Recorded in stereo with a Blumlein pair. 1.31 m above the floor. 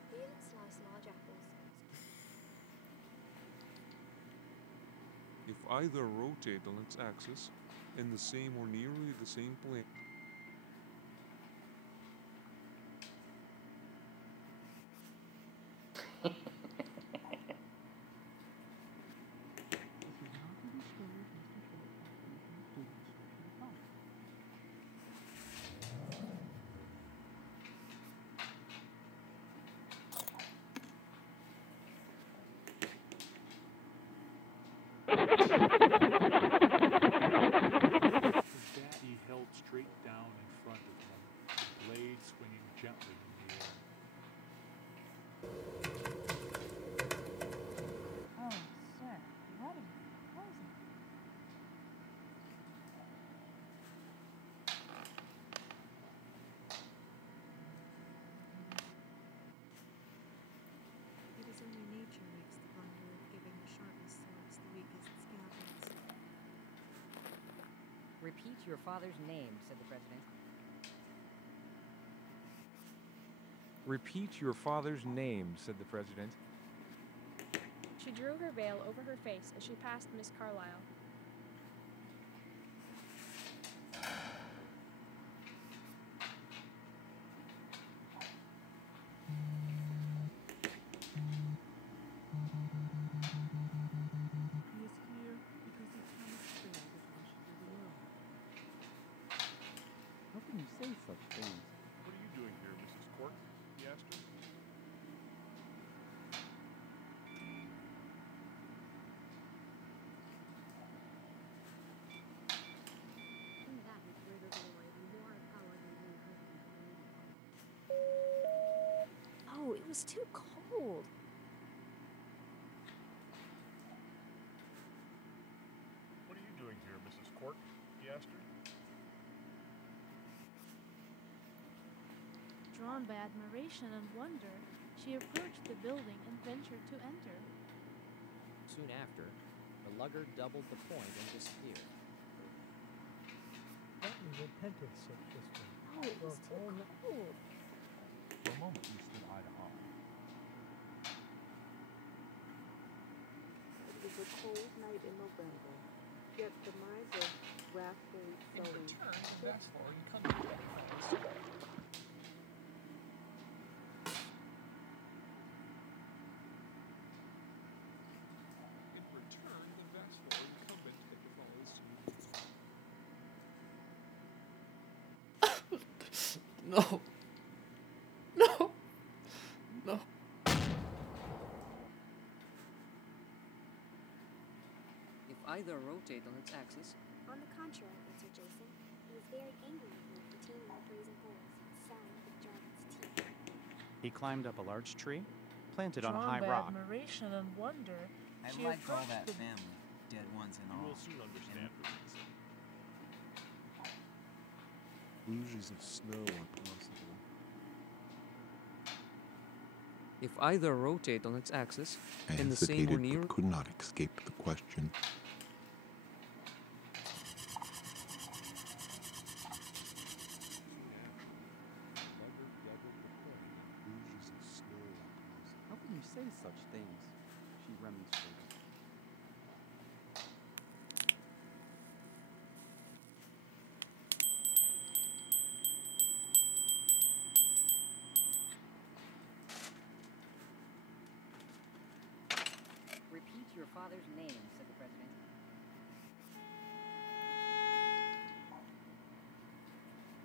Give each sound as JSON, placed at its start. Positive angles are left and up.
{"t": 0.1, "sound": "a woman speaking", "azimuth_deg": 25}
{"t": 1.9, "sound": "breathing", "azimuth_deg": 60}
{"t": 5.5, "sound": "a man speaking", "azimuth_deg": -55}
{"t": 9.9, "sound": "a microwave", "azimuth_deg": -5}
{"t": 15.9, "sound": "laughter", "azimuth_deg": -15}
{"t": 20.0, "sound": "a man speaking", "azimuth_deg": -35}
{"t": 25.3, "sound": "a whoosh", "azimuth_deg": 25}
{"t": 30.1, "sound": "chewing", "azimuth_deg": 15}
{"t": 35.1, "sound": "a zipper", "azimuth_deg": 10}
{"t": 38.5, "sound": "a man speaking", "azimuth_deg": -50}
{"t": 45.4, "sound": "typing on a keyboard", "azimuth_deg": -5}
{"t": 48.4, "sound": "a woman speaking", "azimuth_deg": 10}
{"t": 54.8, "sound": "a squeak", "azimuth_deg": -50}
{"t": 61.4, "sound": "a woman speaking", "azimuth_deg": 20}
{"t": 65.6, "sound": "footsteps", "azimuth_deg": 60}
{"t": 68.2, "sound": "a man speaking", "azimuth_deg": -40}
{"t": 73.9, "sound": "a man speaking", "azimuth_deg": -10}
{"t": 78.0, "sound": "a woman speaking", "azimuth_deg": -40}
{"t": 83.9, "sound": "a door slam", "azimuth_deg": 15}
{"t": 89.1, "sound": "a phone buzzing", "azimuth_deg": 15}
{"t": 94.7, "sound": "a woman speaking", "azimuth_deg": -30}
{"t": 100.3, "sound": "a man speaking", "azimuth_deg": 20}
{"t": 102.0, "sound": "a man speaking", "azimuth_deg": -55}
{"t": 107.3, "sound": "a microwave", "azimuth_deg": -30}
{"t": 113.7, "sound": "a woman speaking", "azimuth_deg": -30}
{"t": 117.9, "sound": "a siren", "azimuth_deg": -55}
{"t": 119.5, "sound": "a woman speaking", "azimuth_deg": 0}
{"t": 126.3, "sound": "a man speaking", "azimuth_deg": 0}
{"t": 132.7, "sound": "a woman speaking", "azimuth_deg": -25}
{"t": 138.7, "sound": "a man speaking", "azimuth_deg": 55}
{"t": 144.0, "sound": "a man speaking", "azimuth_deg": 35}
{"t": 145.8, "sound": "a woman speaking", "azimuth_deg": 40}
{"t": 148.4, "sound": "a man speaking", "azimuth_deg": -50}
{"t": 153.9, "sound": "a woman speaking", "azimuth_deg": 45}
{"t": 158.5, "sound": "a man speaking", "azimuth_deg": -70}
{"t": 160.2, "sound": "a splash", "azimuth_deg": -40}
{"t": 164.1, "sound": "a snare drum", "azimuth_deg": -10}
{"t": 168.9, "sound": "a man speaking", "azimuth_deg": 70}
{"t": 172.1, "sound": "writing", "azimuth_deg": 45}
{"t": 175.4, "sound": "crying", "azimuth_deg": -25}
{"t": 180.5, "sound": "an explosion", "azimuth_deg": 15}
{"t": 185.3, "sound": "a man speaking", "azimuth_deg": 30}
{"t": 187.3, "sound": "a woman speaking", "azimuth_deg": 0}
{"t": 194.0, "sound": "a man speaking", "azimuth_deg": -10}
{"t": 196.0, "sound": "a woman speaking", "azimuth_deg": -35}
{"t": 198.4, "sound": "a man speaking", "azimuth_deg": 50}
{"t": 200.7, "sound": "a man speaking", "azimuth_deg": 45}
{"t": 205.3, "sound": "a man speaking", "azimuth_deg": 5}
{"t": 210.2, "sound": "a man speaking", "azimuth_deg": 40}
{"t": 212.3, "sound": "a man speaking", "azimuth_deg": 5}
{"t": 217.0, "sound": "cutlery clinking", "azimuth_deg": -5}
{"t": 220.7, "sound": "a man speaking", "azimuth_deg": 70}
{"t": 223.8, "sound": "a man speaking", "azimuth_deg": -30}
{"t": 225.7, "sound": "a man speaking", "azimuth_deg": -40}
{"t": 230.6, "sound": "a pop", "azimuth_deg": -70}
{"t": 234.2, "sound": "a bell", "azimuth_deg": -25}
{"t": 239.5, "sound": "dishes clattering", "azimuth_deg": 10}
{"t": 243.1, "sound": "a man speaking", "azimuth_deg": -5}
{"t": 246.3, "sound": "a violin", "azimuth_deg": 65}